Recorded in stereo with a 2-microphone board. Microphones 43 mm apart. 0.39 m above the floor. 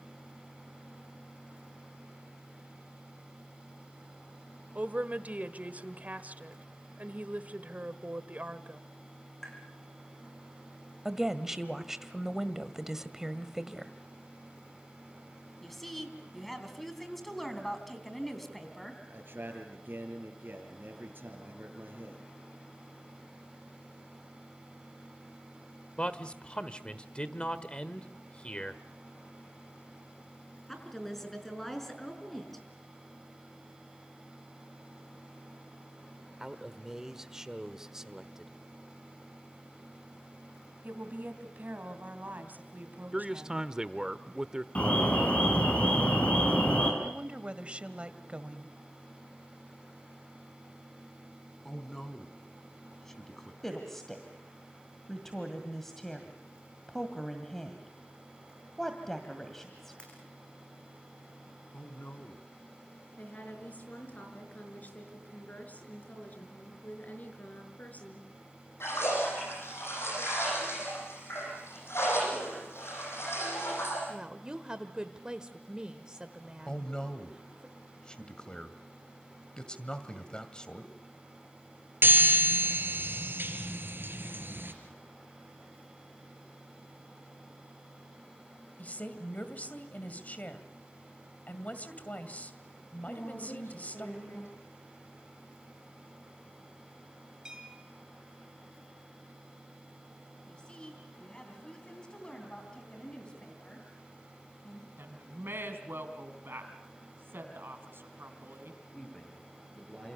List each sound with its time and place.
4.8 s a woman speaking: 45° right (ahead or behind), 1.4 m
9.4 s tapping: 10° left (ahead or behind), 5.5 m
11.1 s a woman speaking: 15° right (ahead or behind), 1.5 m
15.6 s a woman speaking: centre (ahead or behind), 3.5 m
19.1 s a man speaking: 55° right (ahead or behind), 6.5 m
26.0 s a man speaking: 25° left (ahead or behind), 1.3 m
30.7 s a woman speaking: 5° left (ahead or behind), 5.5 m
36.4 s a man speaking: 15° right (ahead or behind), 1.3 m
40.8 s a woman speaking: 50° right (ahead or behind), 3 m
43.1 s a man speaking: 20° right (ahead or behind), 0.8 m
44.8 s an alarm: 30° left (ahead or behind), 5.5 m
47.0 s a woman speaking: 30° right (ahead or behind), 1.5 m
51.6 s a man speaking: 10° left (ahead or behind), 2.5 m
53.6 s a woman speaking: 5° left (ahead or behind), 2.0 m
60.0 s a pop: 20° left (ahead or behind), 7.5 m
61.7 s a man speaking: 50° left (ahead or behind), 3 m
63.2 s a woman speaking: 40° left (ahead or behind), 5 m
68.8 s a splash: 85° left, 9.5 m
74.1 s a woman speaking: 20° right (ahead or behind), 1.1 m
76.7 s a man speaking: 25° left (ahead or behind), 2 m
82.0 s a chime: 55° right (ahead or behind), 4 m
88.8 s a woman speaking: 40° left (ahead or behind), 2.5 m
93.1 s a woman speaking: 75° left (ahead or behind), 7.5 m
97.5 s a bell: 15° right (ahead or behind), 6.5 m
100.5 s a woman speaking: 25° left (ahead or behind), 4 m
105.0 s a woman speaking: 65° right (ahead or behind), 4 m
108.9 s a man speaking: 15° left (ahead or behind), 7.5 m